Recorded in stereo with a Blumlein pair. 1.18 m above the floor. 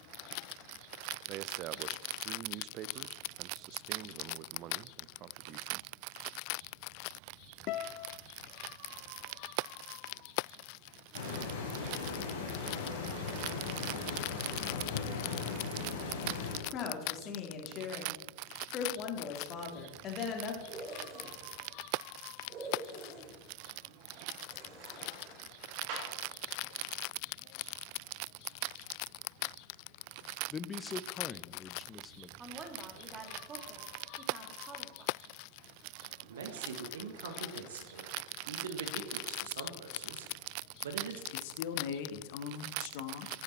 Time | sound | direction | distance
1.3 | a man speaking | 35° right | 0.5 m
7.7 | a guitar | 40° left | 0.5 m
11.2 | a hiss | 60° left | 4 m
16.7 | a woman speaking | 30° left | 3 m
20.7 | a zipper | 30° right | 5 m
25.9 | a clap | 45° right | 5 m
30.5 | a man speaking | 20° left | 0.6 m
32.4 | a woman speaking | 20° right | 2.5 m
36.2 | a man speaking | 60° right | 1.7 m
41.3 | a man speaking | 50° left | 1.3 m